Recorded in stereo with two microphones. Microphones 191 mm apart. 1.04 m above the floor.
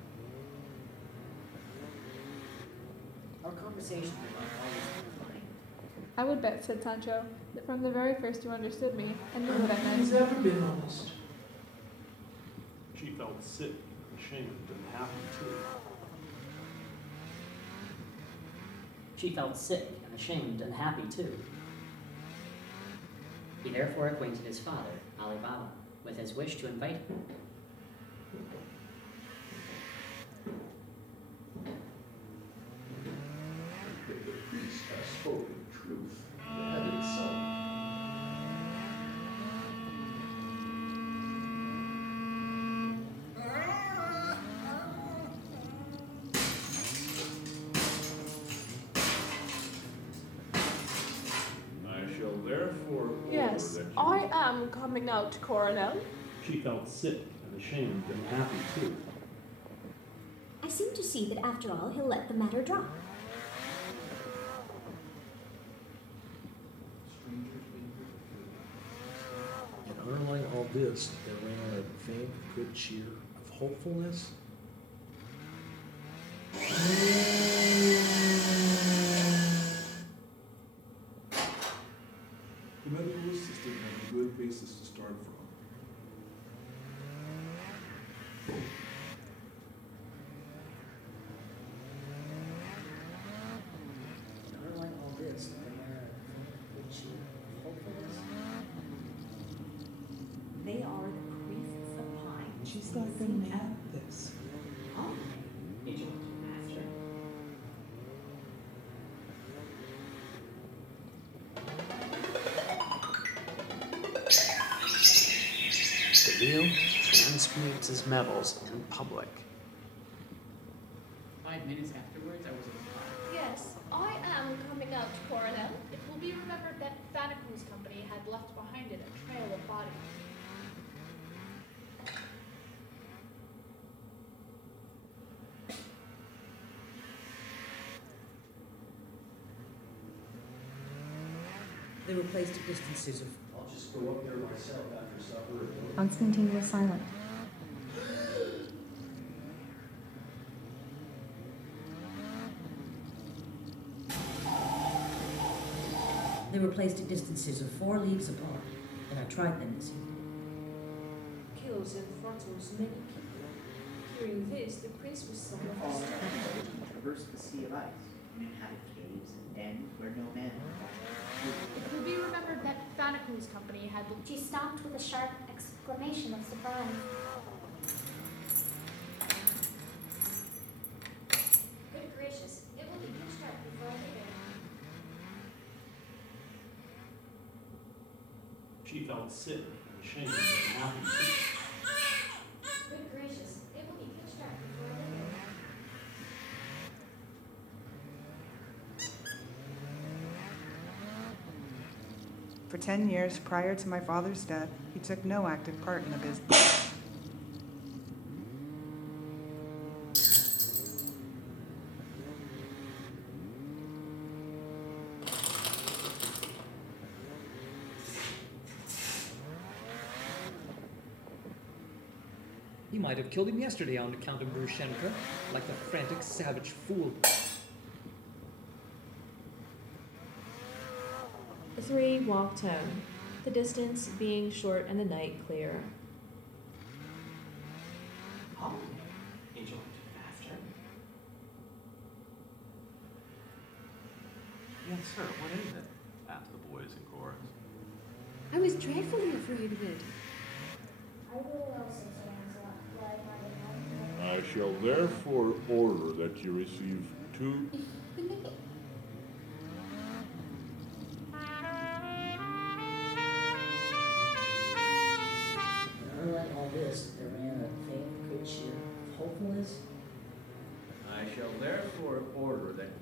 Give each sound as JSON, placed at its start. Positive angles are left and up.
{"t": 3.4, "sound": "a man speaking", "side_deg": -25, "distance_m": 2.5}
{"t": 6.2, "sound": "a woman speaking", "side_deg": 20, "distance_m": 0.6}
{"t": 9.5, "sound": "a woman speaking", "side_deg": -65, "distance_m": 4.0}
{"t": 12.9, "sound": "a man speaking", "side_deg": -5, "distance_m": 1.7}
{"t": 19.2, "sound": "a man speaking", "side_deg": -15, "distance_m": 2.0}
{"t": 23.6, "sound": "a man speaking", "side_deg": -65, "distance_m": 1.8}
{"t": 27.1, "sound": "footsteps", "side_deg": -80, "distance_m": 4.5}
{"t": 34.1, "sound": "a man speaking", "side_deg": -55, "distance_m": 4.5}
{"t": 36.4, "sound": "a violin", "side_deg": 0, "distance_m": 2.0}
{"t": 43.4, "sound": "crying", "side_deg": 65, "distance_m": 1.0}
{"t": 46.3, "sound": "breaking glass", "side_deg": -15, "distance_m": 5.0}
{"t": 51.8, "sound": "a man speaking", "side_deg": -65, "distance_m": 1.9}
{"t": 53.2, "sound": "a woman speaking", "side_deg": 15, "distance_m": 0.7}
{"t": 56.4, "sound": "a man speaking", "side_deg": -35, "distance_m": 0.9}
{"t": 60.6, "sound": "a woman speaking", "side_deg": 25, "distance_m": 0.8}
{"t": 67.0, "sound": "a man speaking", "side_deg": -65, "distance_m": 3.5}
{"t": 69.8, "sound": "a man speaking", "side_deg": -50, "distance_m": 0.9}
{"t": 76.5, "sound": "a blender", "side_deg": 30, "distance_m": 1.1}
{"t": 81.3, "sound": "a door slam", "side_deg": -70, "distance_m": 4.5}
{"t": 82.8, "sound": "a man speaking", "side_deg": -65, "distance_m": 2.0}
{"t": 88.5, "sound": "a thud", "side_deg": -70, "distance_m": 4.5}
{"t": 94.4, "sound": "a man speaking", "side_deg": -80, "distance_m": 2.0}
{"t": 100.6, "sound": "a woman speaking", "side_deg": -45, "distance_m": 1.9}
{"t": 102.7, "sound": "a woman speaking", "side_deg": -35, "distance_m": 1.2}
{"t": 104.9, "sound": "a woman speaking", "side_deg": -75, "distance_m": 2.5}
{"t": 111.6, "sound": "a ringtone", "side_deg": -35, "distance_m": 2.5}
{"t": 114.3, "sound": "a bird", "side_deg": -55, "distance_m": 1.4}
{"t": 116.2, "sound": "a man speaking", "side_deg": 15, "distance_m": 0.6}
{"t": 121.4, "sound": "a man speaking", "side_deg": -60, "distance_m": 1.7}
{"t": 123.3, "sound": "a woman speaking", "side_deg": 45, "distance_m": 1.0}
{"t": 125.9, "sound": "a woman speaking", "side_deg": -55, "distance_m": 1.9}
{"t": 132.0, "sound": "cutlery clinking", "side_deg": -75, "distance_m": 2.0}
{"t": 135.7, "sound": "a snare drum", "side_deg": -65, "distance_m": 2.5}
{"t": 142.1, "sound": "a woman speaking", "side_deg": 60, "distance_m": 0.9}
{"t": 143.5, "sound": "a man speaking", "side_deg": -45, "distance_m": 5.0}
{"t": 146.0, "sound": "a woman speaking", "side_deg": -5, "distance_m": 0.6}
{"t": 147.9, "sound": "breathing", "side_deg": -85, "distance_m": 5.0}
{"t": 154.1, "sound": "a bird", "side_deg": -70, "distance_m": 1.9}
{"t": 156.5, "sound": "a woman speaking", "side_deg": 70, "distance_m": 1.1}
{"t": 161.4, "sound": "a woman speaking", "side_deg": -60, "distance_m": 2.5}
{"t": 165.5, "sound": "a man speaking", "side_deg": -60, "distance_m": 6.0}
{"t": 171.8, "sound": "a woman speaking", "side_deg": -65, "distance_m": 0.8}
{"t": 174.2, "sound": "a woman speaking", "side_deg": -10, "distance_m": 1.7}
{"t": 177.8, "sound": "keys jangling", "side_deg": -70, "distance_m": 0.6}
{"t": 181.9, "sound": "a woman speaking", "side_deg": -85, "distance_m": 5.0}
{"t": 188.8, "sound": "a man speaking", "side_deg": -45, "distance_m": 3.5}
{"t": 190.2, "sound": "a baby crying", "side_deg": -40, "distance_m": 2.5}
{"t": 192.9, "sound": "a woman speaking", "side_deg": -75, "distance_m": 5.5}
{"t": 199.0, "sound": "a squeak", "side_deg": -10, "distance_m": 0.9}
{"t": 202.7, "sound": "a woman speaking", "side_deg": 5, "distance_m": 0.5}
{"t": 206.5, "sound": "a crack", "side_deg": -35, "distance_m": 0.5}
{"t": 210.2, "sound": "a bell", "side_deg": 40, "distance_m": 1.1}
{"t": 215.2, "sound": "crushing", "side_deg": 25, "distance_m": 1.1}
{"t": 218.0, "sound": "tearing paper", "side_deg": -70, "distance_m": 6.0}
{"t": 222.9, "sound": "a man speaking", "side_deg": -50, "distance_m": 0.7}
{"t": 227.2, "sound": "breaking glass", "side_deg": -10, "distance_m": 2.0}
{"t": 231.8, "sound": "a woman speaking", "side_deg": 40, "distance_m": 0.7}
{"t": 238.6, "sound": "a woman speaking", "side_deg": -35, "distance_m": 6.0}
{"t": 244.8, "sound": "a man speaking", "side_deg": 5, "distance_m": 1.0}
{"t": 248.5, "sound": "a woman speaking", "side_deg": 45, "distance_m": 0.8}
{"t": 251.3, "sound": "a woman speaking", "side_deg": -25, "distance_m": 3.5}
{"t": 254.2, "sound": "a man speaking", "side_deg": -35, "distance_m": 0.5}
{"t": 257.7, "sound": "a giggle", "side_deg": -10, "distance_m": 1.4}
{"t": 261.3, "sound": "a trumpet", "side_deg": 5, "distance_m": 0.8}
{"t": 266.0, "sound": "a man speaking", "side_deg": -65, "distance_m": 5.5}
{"t": 271.0, "sound": "a man speaking", "side_deg": -60, "distance_m": 1.3}